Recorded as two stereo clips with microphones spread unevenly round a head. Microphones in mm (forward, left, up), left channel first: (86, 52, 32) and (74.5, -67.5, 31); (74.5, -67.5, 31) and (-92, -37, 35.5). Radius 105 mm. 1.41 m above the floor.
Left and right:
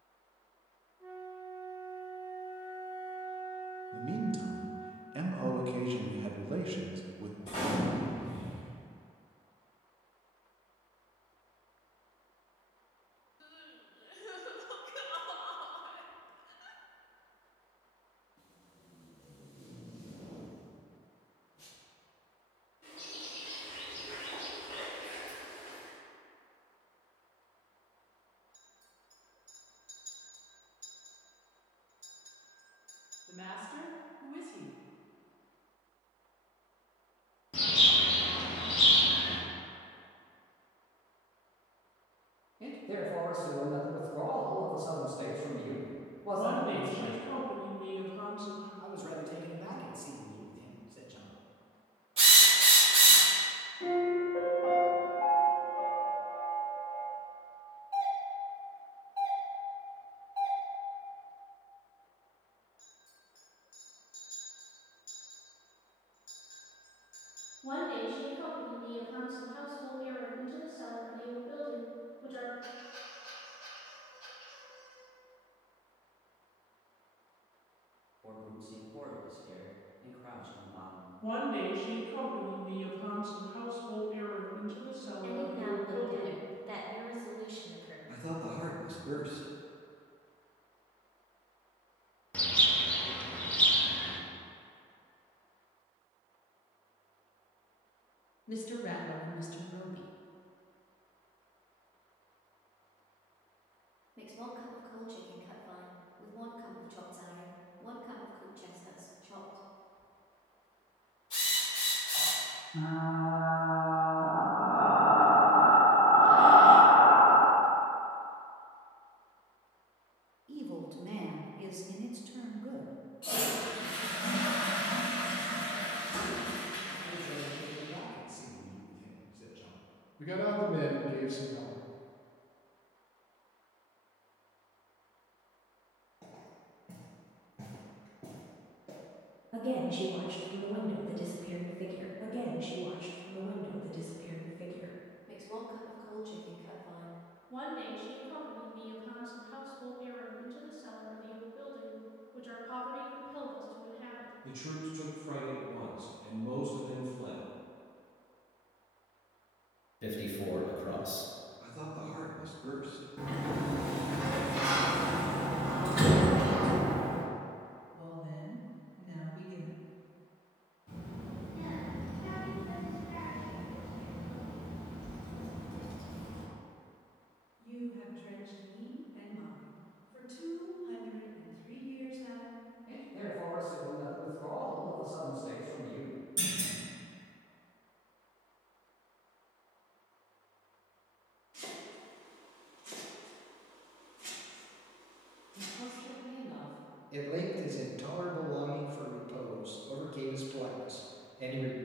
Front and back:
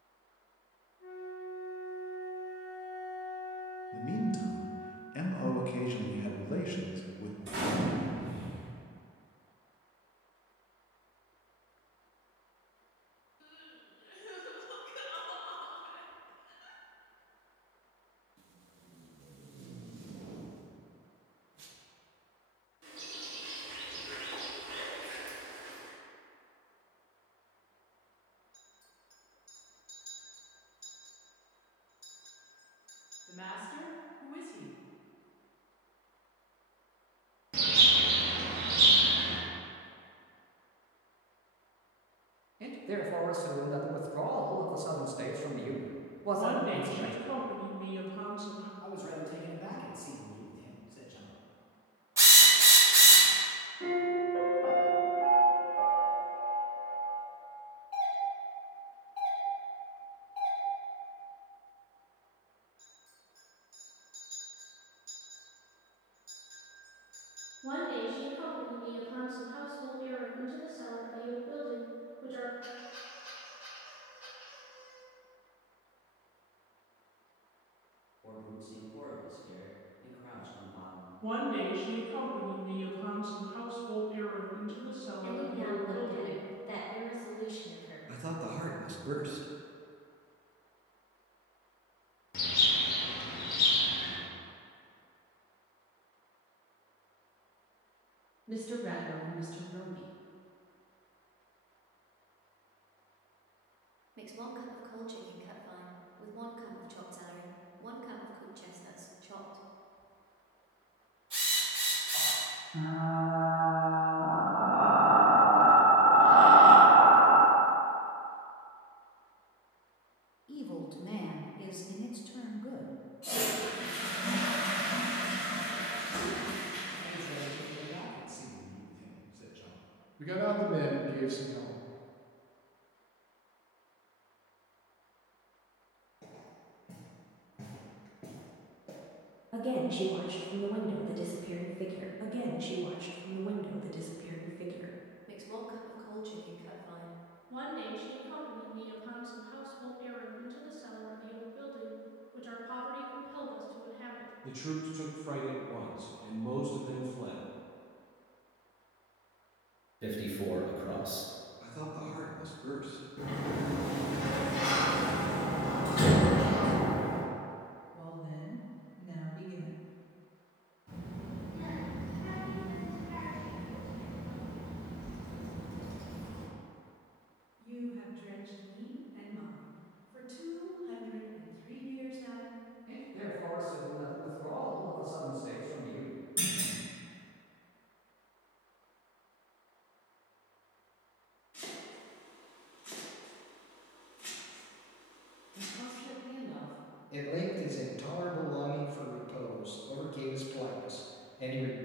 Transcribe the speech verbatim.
In the meantime, M O occasionally had relations with the master? Who is he? It therefore assumed that the withdrawal of the southern states from the Union was an ancient company me and Hansen. I was rather taken aback at seeing you with him, said Jumbo. One day she accompanied me upon some household errand into the cellar of the old building, which our Poor brute seemed horribly scared and crouched on the bottom. One day she accompanied me upon some household errand into the cellar of the old building. At her. That irresolution of hers. I thought the heart must burst. Mister Randall and Mister Murphy. Mix one cup of cold chicken cut fine with one cup of chopped celery, one cup of cooked chestnuts, chopped. Evil to man is in its turn good. We got out the men and gave some help. Again she watched from the window the disappearing figure. Again she watched from the window the disappearing figure. Mix one cup of cold chicken cut fine. One day she accompanied me upon some household errand into the cellar of the old building, which our poverty compelled us to inhabit. The troops took fright at once, and most of them fled. fifty-four across. I thought the heart must burst. Well then, now begin. You have drenched me and mine for two hundred three years now. It therefore assumed that the withdrawal of the southern states from the Union At length his intolerable longing for repose overcame his politeness, and he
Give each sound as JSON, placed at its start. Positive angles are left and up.
{"t": 1.0, "sound": "a flute", "azimuth_deg": -15, "distance_m": 0.6}
{"t": 3.9, "sound": "a man speaking", "azimuth_deg": -55, "distance_m": 0.6}
{"t": 7.4, "sound": "a gunshot", "azimuth_deg": 145, "distance_m": 1.4}
{"t": 13.4, "sound": "crying", "azimuth_deg": 25, "distance_m": 0.6}
{"t": 18.4, "sound": "tape being pulled", "azimuth_deg": 155, "distance_m": 0.6}
{"t": 22.8, "sound": "a bird", "azimuth_deg": 160, "distance_m": 1.1}
{"t": 28.5, "sound": "a clink", "azimuth_deg": -95, "distance_m": 1.7}
{"t": 33.3, "sound": "a woman speaking", "azimuth_deg": -90, "distance_m": 1.8}
{"t": 37.5, "sound": "a bird", "azimuth_deg": 135, "distance_m": 0.7}
{"t": 42.6, "sound": "a man speaking", "azimuth_deg": -165, "distance_m": 0.7}
{"t": 46.4, "sound": "a woman speaking", "azimuth_deg": 140, "distance_m": 0.8}
{"t": 48.8, "sound": "a man speaking", "azimuth_deg": -50, "distance_m": 1.5}
{"t": 52.2, "sound": "a drill", "azimuth_deg": -125, "distance_m": 0.7}
{"t": 53.8, "sound": "a piano", "azimuth_deg": 140, "distance_m": 1.2}
{"t": 57.9, "sound": "a doorbell", "azimuth_deg": -55, "distance_m": 1.3}
{"t": 62.8, "sound": "a clink", "azimuth_deg": 120, "distance_m": 1.5}
{"t": 67.6, "sound": "a woman speaking", "azimuth_deg": 145, "distance_m": 1.0}
{"t": 72.6, "sound": "a squeak", "azimuth_deg": -130, "distance_m": 1.2}
{"t": 78.2, "sound": "a man speaking", "azimuth_deg": -55, "distance_m": 1.9}
{"t": 81.2, "sound": "a woman speaking", "azimuth_deg": 135, "distance_m": 1.6}
{"t": 85.2, "sound": "a woman speaking", "azimuth_deg": -55, "distance_m": 1.8}
{"t": 88.1, "sound": "a man speaking", "azimuth_deg": -140, "distance_m": 0.6}
{"t": 92.3, "sound": "a bird", "azimuth_deg": 5, "distance_m": 0.6}
{"t": 98.5, "sound": "a woman speaking", "azimuth_deg": 85, "distance_m": 0.7}
{"t": 104.2, "sound": "a woman speaking", "azimuth_deg": -175, "distance_m": 0.9}
{"t": 110.0, "sound": "a squeak", "azimuth_deg": -150, "distance_m": 1.0}
{"t": 111.3, "sound": "a drill", "azimuth_deg": 120, "distance_m": 0.9}
{"t": 112.7, "sound": "frying", "azimuth_deg": 140, "distance_m": 0.5}
{"t": 120.5, "sound": "a woman speaking", "azimuth_deg": -75, "distance_m": 0.8}
{"t": 123.2, "sound": "a toilet flushing", "azimuth_deg": 60, "distance_m": 0.9}
{"t": 127.0, "sound": "a man speaking", "azimuth_deg": 160, "distance_m": 1.5}
{"t": 130.2, "sound": "a man speaking", "azimuth_deg": 125, "distance_m": 0.6}
{"t": 136.2, "sound": "footsteps", "azimuth_deg": -35, "distance_m": 1.9}
{"t": 139.5, "sound": "a woman speaking", "azimuth_deg": -130, "distance_m": 0.7}
{"t": 142.2, "sound": "a woman speaking", "azimuth_deg": 180, "distance_m": 0.9}
{"t": 145.3, "sound": "a woman speaking", "azimuth_deg": 170, "distance_m": 1.1}
{"t": 147.5, "sound": "a woman speaking", "azimuth_deg": -175, "distance_m": 1.2}
{"t": 154.4, "sound": "a man speaking", "azimuth_deg": -120, "distance_m": 0.6}
{"t": 160.0, "sound": "a man speaking", "azimuth_deg": 105, "distance_m": 0.9}
{"t": 161.6, "sound": "a man speaking", "azimuth_deg": -165, "distance_m": 1.3}
{"t": 163.2, "sound": "a sliding door", "azimuth_deg": -30, "distance_m": 1.9}
{"t": 167.9, "sound": "a woman speaking", "azimuth_deg": -75, "distance_m": 1.9}
{"t": 170.9, "sound": "a child speaking", "azimuth_deg": 120, "distance_m": 1.7}
{"t": 177.6, "sound": "a woman speaking", "azimuth_deg": 135, "distance_m": 1.7}
{"t": 182.9, "sound": "a man speaking", "azimuth_deg": 175, "distance_m": 1.2}
{"t": 186.4, "sound": "a clunk", "azimuth_deg": -115, "distance_m": 1.7}
{"t": 191.5, "sound": "chopping", "azimuth_deg": -90, "distance_m": 1.3}
{"t": 195.6, "sound": "a woman speaking", "azimuth_deg": -165, "distance_m": 1.2}
{"t": 197.1, "sound": "a man speaking", "azimuth_deg": -65, "distance_m": 1.0}